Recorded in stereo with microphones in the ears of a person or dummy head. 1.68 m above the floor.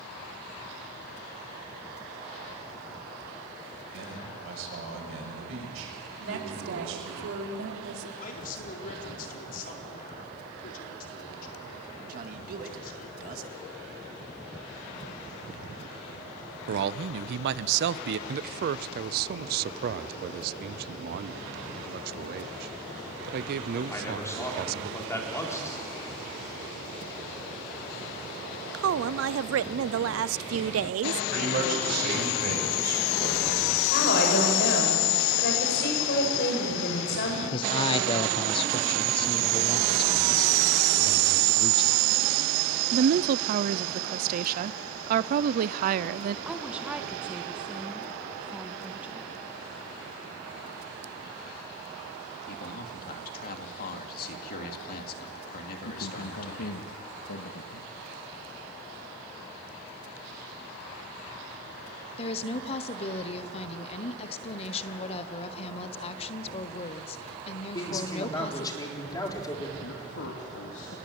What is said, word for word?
I saw again at the beach. Next day, Florida is a single reference to itself. Johnny knew it, does it? For all he knew, he might himself be a... And at first, I was so much surprised by this ancient monument of intellectual age. I gave no thought to asking what that was. Poem I have written in the last few days. Pretty much the same thing. How, I don't know. But I can see quite plainly that in some... His eye fell upon a structure that seemed to belong to us. The mental powers of the Crustacea are probably higher than... I wish I could say the same. People oftentimes travel far to see curious plants of carnivorous structure. There is no possibility of finding any explanation whatever of Hamlet's actions or words, and therefore no possibility.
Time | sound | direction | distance
3.9 | a man speaking | 85° right | 9.5 m
6.2 | a woman speaking | 85° right | 4 m
8.2 | a man speaking | 55° left (ahead or behind) | 4 m
12.1 | a man speaking | 55° right (ahead or behind) | 2.5 m
16.7 | a man speaking | 60° right (ahead or behind) | 0.9 m
18.3 | a man speaking | 55° right (ahead or behind) | 0.7 m
23.9 | a man speaking | 15° left (ahead or behind) | 4.5 m
28.7 | a woman speaking | 85° right | 0.6 m
31.3 | a man speaking | 50° right (ahead or behind) | 7 m
33.9 | a woman speaking | 70° left (ahead or behind) | 6.5 m
37.5 | a man speaking | 30° left (ahead or behind) | 0.7 m
42.9 | a woman speaking | 55° right (ahead or behind) | 0.5 m
46.5 | a woman speaking | 5° right (ahead or behind) | 1.1 m
52.5 | a man speaking | 60° left (ahead or behind) | 2.5 m
55.8 | a man speaking | 60° left (ahead or behind) | 1.8 m
62.2 | a woman speaking | 35° left (ahead or behind) | 1.2 m
67.7 | a man speaking | 25° left (ahead or behind) | 4 m
69.8 | a man speaking | 80° left | 3 m